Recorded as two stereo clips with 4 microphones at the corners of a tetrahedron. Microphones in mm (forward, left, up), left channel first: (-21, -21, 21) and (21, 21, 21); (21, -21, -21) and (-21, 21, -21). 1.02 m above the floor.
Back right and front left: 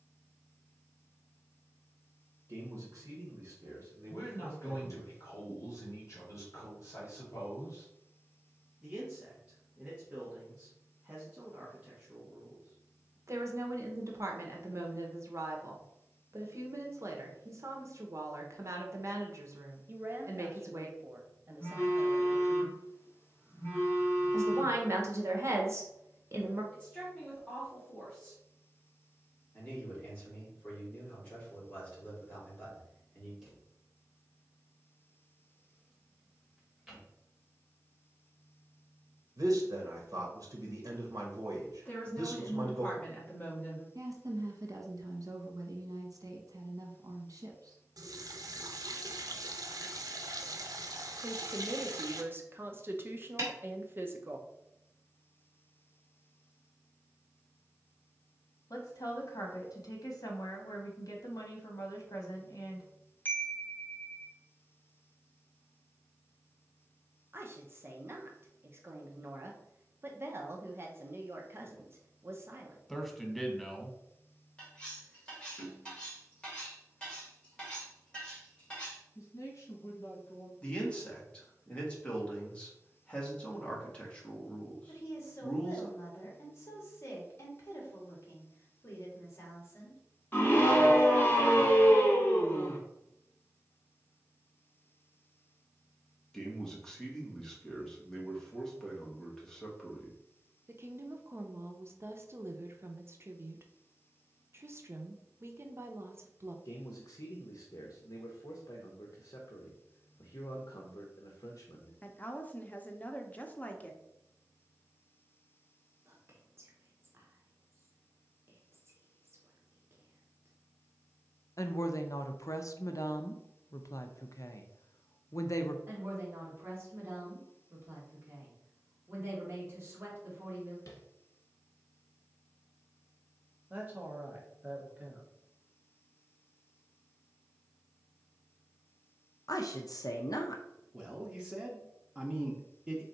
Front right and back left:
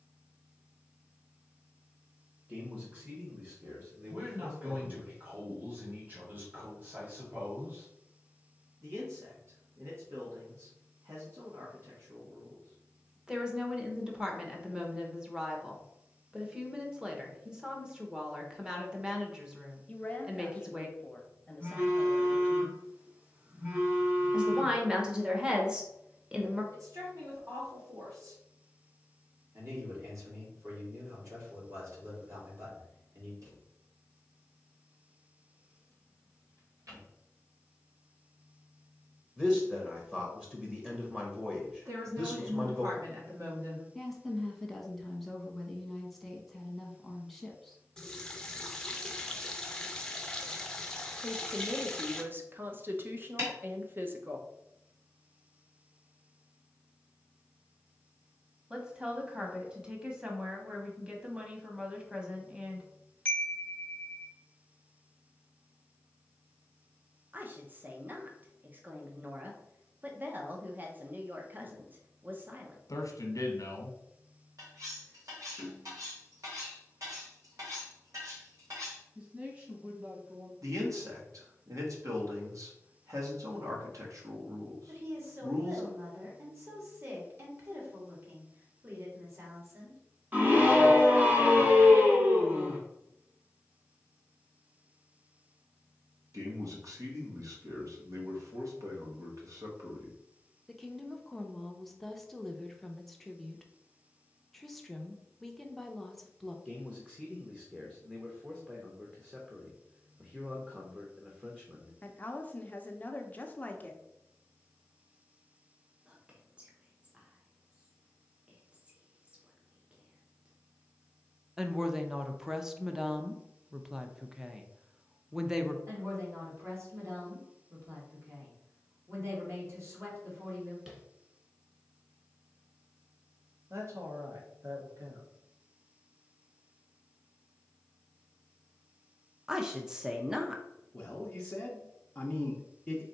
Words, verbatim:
Game was exceedingly scarce, and they were We're not going to forthcoming. pick holes in each other's coats, I suppose. The insect, in its buildings, has its own architectural rules. There was no one in the department at the moment of his arrival, but a few minutes later he saw Mister Waller come out of the manager's room He ran and make past his the way. report and the secretary. As the wine mounted to their heads, in the mirth, it struck me with awful force. I knew you would answer me, for you knew how dreadful it was to live without my button, and you This, then, I thought, was to be the end of my voyage. There was no this one was in the department at the moment of. Ask them half a dozen times over whether the United States had enough armed ships. His timidity was constitutional and physical. Let's tell the carpet to take us somewhere where we can get the money for Mother's present and. I should say not, exclaimed Nora, but Belle, who had some New York cousins, was silent. Thurston did know. His nature would not go on. The insect, in its buildings, has its own architectural rules. But he is so rules little, Mother, and so sick and pitiful looking, pleaded Miss Allison. Game was exceedingly scarce, and they were forced by hunger to separate. The kingdom of Cornwall was thus delivered from its tribute. Tristram, weakened by loss of blood. Game was exceedingly scarce, and they were forced by hunger to separate. A Huron convert and a Frenchman. And Allison has another just like it. Look into its eyes. It sees what we can't. And were they not oppressed, madame? Replied Fouquet. When they were And were they not oppressed, madame? Replied Fouquet. When they were made to sweat the forty mil. That's all right. That will count. I should say not. Well, he said. I mean, it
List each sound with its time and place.
2.5 s a man speaking: 70° left, 1.6 m; by 5.1 s 110° left, 2.5 m
4.1 s a man speaking: 170° right, 1.9 m
8.8 s a man speaking: 115° left, 1.3 m
13.3 s a woman speaking: 60° left, 1.0 m
19.9 s a woman speaking: 10° left, 0.9 m
21.6 s a phone buzzing: 175° right, 2.0 m
24.3 s a woman speaking: 60° left, 1.1 m
26.7 s a woman speaking: 155° left, 2.5 m
29.5 s a man speaking: 160° left, 2.5 m
33.4 s a drawer: 130° left, 2.5 m
39.4 s a man speaking: 60° left, 1.1 m
41.9 s a woman speaking: 160° left, 1.7 m
44.0 s a woman speaking: 40° left, 1.1 m
48.0 s a running tap: 35° left, 0.6 m
51.2 s a woman speaking: 90° left, 0.7 m
53.4 s a snare drum: 90° left, 1.5 m
58.7 s a woman speaking: 155° right, 1.3 m
63.2 s a chime: 105° right, 0.8 m
67.3 s a woman speaking: 85° left, 0.8 m
72.9 s a man speaking: 45° right, 1.0 m
74.6 s cutlery clinking: 155° left, 2.5 m
79.2 s a woman speaking: 165° right, 1.7 m
80.6 s a man speaking: 155° left, 1.5 m
84.9 s a woman speaking: straight behind, 1.9 m
90.3 s a scream: 175° right, 1.0 m
96.3 s a man speaking: 145° left, 1.4 m
100.7 s a woman speaking: 35° left, 0.7 m
106.7 s a man speaking: 150° right, 0.8 m
112.0 s a woman speaking: 85° right, 0.6 m
116.0 s whispering: 65° left, 1.1 m
121.6 s a woman speaking: 145° right, 0.5 m
125.9 s a woman speaking: 95° left, 1.7 m
130.9 s tapping: 150° right, 1.6 m
133.7 s a man speaking: 105° left, 1.3 m
139.5 s a woman speaking: 145° right, 0.5 m
140.9 s a man speaking: 15° right, 0.7 m